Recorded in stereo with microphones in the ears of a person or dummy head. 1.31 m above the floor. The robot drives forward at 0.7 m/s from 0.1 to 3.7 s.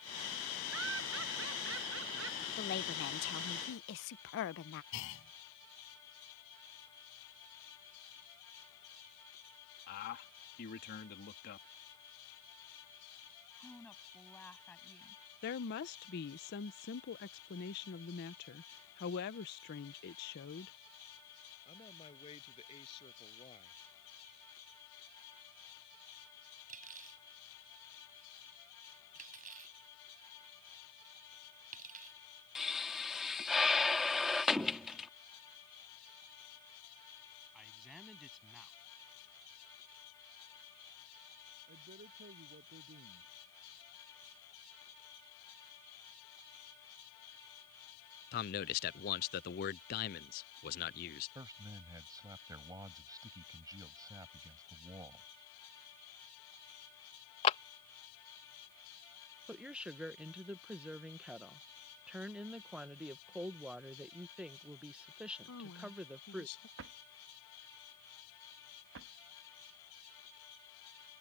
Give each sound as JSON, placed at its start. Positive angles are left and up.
{"t": 0.7, "sound": "laughter", "side_deg": -85}
{"t": 2.6, "sound": "a woman speaking", "side_deg": 45}
{"t": 4.9, "sound": "a clunk", "side_deg": 70}
{"t": 9.9, "sound": "a man speaking", "side_deg": 50}
{"t": 13.6, "sound": "a woman speaking", "side_deg": 0}
{"t": 15.4, "sound": "a woman speaking", "side_deg": 50}
{"t": 21.6, "sound": "a man speaking", "side_deg": 25}
{"t": 26.7, "sound": "cutlery clinking", "side_deg": -50}
{"t": 32.5, "sound": "a pop", "side_deg": -10}
{"t": 37.5, "sound": "a man speaking", "side_deg": 0}
{"t": 41.7, "sound": "a man speaking", "side_deg": -50}
{"t": 48.3, "sound": "a man speaking", "side_deg": 40}
{"t": 51.4, "sound": "a man speaking", "side_deg": -20}
{"t": 57.4, "sound": "a clap", "side_deg": 30}
{"t": 59.5, "sound": "a woman speaking", "side_deg": -10}
{"t": 65.5, "sound": "a woman speaking", "side_deg": 80}
{"t": 66.8, "sound": "a drawer", "side_deg": -70}